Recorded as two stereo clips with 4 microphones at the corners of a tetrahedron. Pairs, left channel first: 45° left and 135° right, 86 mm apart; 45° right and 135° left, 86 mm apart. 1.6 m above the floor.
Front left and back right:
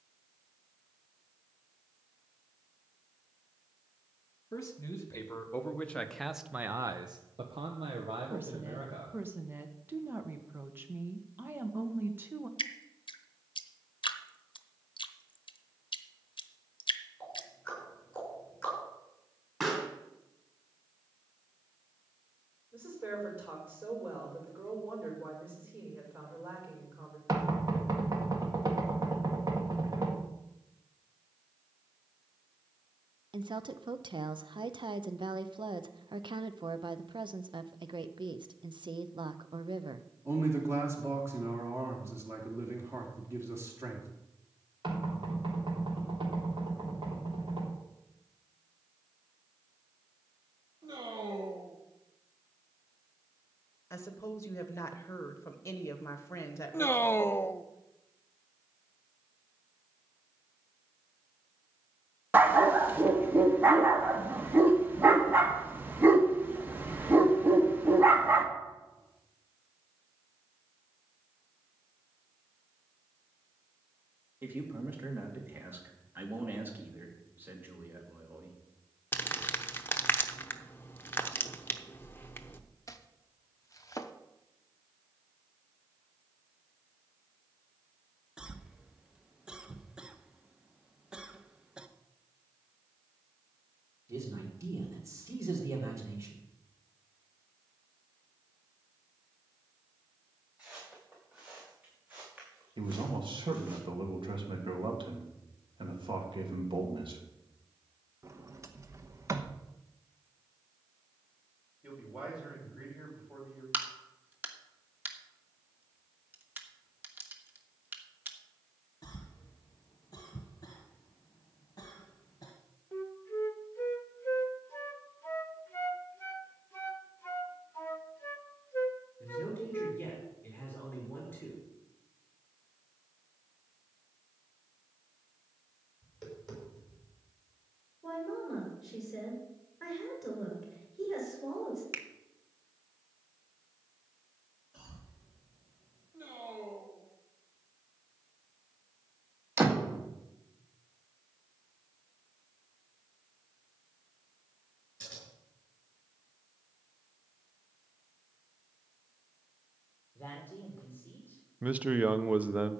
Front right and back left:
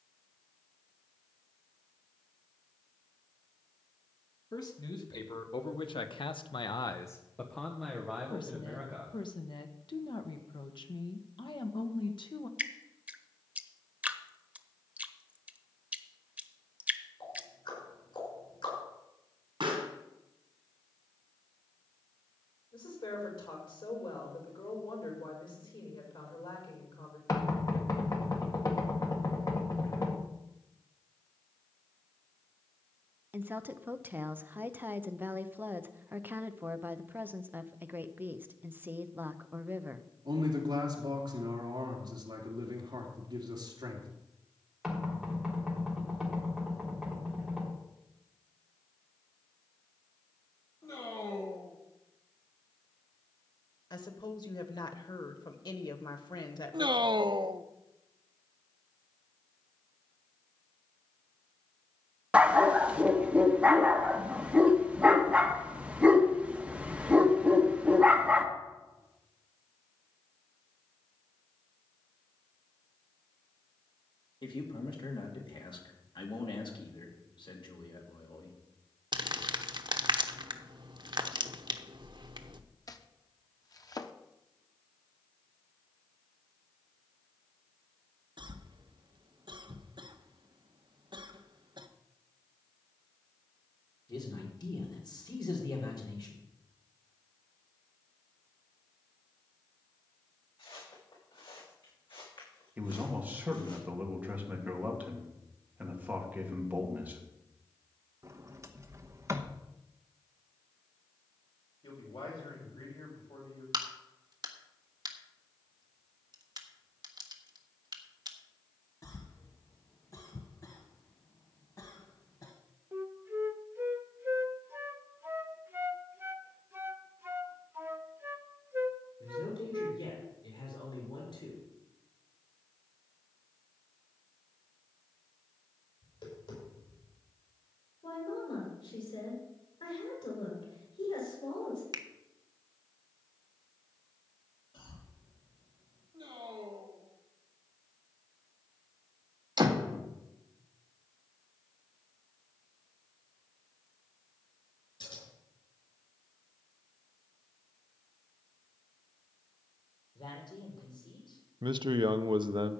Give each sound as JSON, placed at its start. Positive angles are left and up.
{"t": 4.5, "sound": "a man speaking", "azimuth_deg": -10, "distance_m": 2.0}
{"t": 8.3, "sound": "a woman speaking", "azimuth_deg": -70, "distance_m": 1.3}
{"t": 12.6, "sound": "dripping", "azimuth_deg": 60, "distance_m": 0.7}
{"t": 17.2, "sound": "ticking", "azimuth_deg": -30, "distance_m": 6.5}
{"t": 19.6, "sound": "a pop", "azimuth_deg": 140, "distance_m": 3.5}
{"t": 22.7, "sound": "a woman speaking", "azimuth_deg": -65, "distance_m": 6.0}
{"t": 27.3, "sound": "knocking", "azimuth_deg": -90, "distance_m": 2.0}
{"t": 33.3, "sound": "a woman speaking", "azimuth_deg": -160, "distance_m": 0.8}
{"t": 40.2, "sound": "a man speaking", "azimuth_deg": 170, "distance_m": 3.0}
{"t": 44.8, "sound": "knocking", "azimuth_deg": -145, "distance_m": 3.5}
{"t": 50.8, "sound": "a man speaking", "azimuth_deg": -95, "distance_m": 1.7}
{"t": 53.9, "sound": "a woman speaking", "azimuth_deg": -10, "distance_m": 1.5}
{"t": 56.7, "sound": "a man speaking", "azimuth_deg": 110, "distance_m": 0.6}
{"t": 62.3, "sound": "a dog barking", "azimuth_deg": -165, "distance_m": 1.1}
{"t": 74.4, "sound": "a man speaking", "azimuth_deg": -70, "distance_m": 2.5}
{"t": 79.1, "sound": "crumpling", "azimuth_deg": 110, "distance_m": 0.9}
{"t": 82.9, "sound": "chopping", "azimuth_deg": -5, "distance_m": 0.8}
{"t": 88.4, "sound": "a cough", "azimuth_deg": 145, "distance_m": 1.1}
{"t": 94.1, "sound": "a man speaking", "azimuth_deg": -80, "distance_m": 4.0}
{"t": 100.6, "sound": "footsteps", "azimuth_deg": -60, "distance_m": 8.5}
{"t": 102.8, "sound": "a man speaking", "azimuth_deg": -155, "distance_m": 2.5}
{"t": 108.2, "sound": "a sliding door", "azimuth_deg": 180, "distance_m": 1.0}
{"t": 111.8, "sound": "a man speaking", "azimuth_deg": -55, "distance_m": 5.0}
{"t": 113.7, "sound": "a crack", "azimuth_deg": 160, "distance_m": 1.4}
{"t": 119.0, "sound": "a cough", "azimuth_deg": 0, "distance_m": 1.4}
{"t": 122.9, "sound": "a flute", "azimuth_deg": 90, "distance_m": 1.0}
{"t": 129.2, "sound": "a man speaking", "azimuth_deg": -25, "distance_m": 5.5}
{"t": 136.0, "sound": "tapping", "azimuth_deg": -35, "distance_m": 5.5}
{"t": 138.0, "sound": "a woman speaking", "azimuth_deg": -45, "distance_m": 6.5}
{"t": 141.9, "sound": "a finger snap", "azimuth_deg": 165, "distance_m": 0.9}
{"t": 144.7, "sound": "a cough", "azimuth_deg": -55, "distance_m": 7.0}
{"t": 146.1, "sound": "a man speaking", "azimuth_deg": 160, "distance_m": 3.0}
{"t": 149.6, "sound": "a door slam", "azimuth_deg": 160, "distance_m": 2.0}
{"t": 155.0, "sound": "scissors", "azimuth_deg": -30, "distance_m": 7.0}
{"t": 160.2, "sound": "a man speaking", "azimuth_deg": -25, "distance_m": 6.0}
{"t": 161.6, "sound": "a man speaking", "azimuth_deg": 155, "distance_m": 0.7}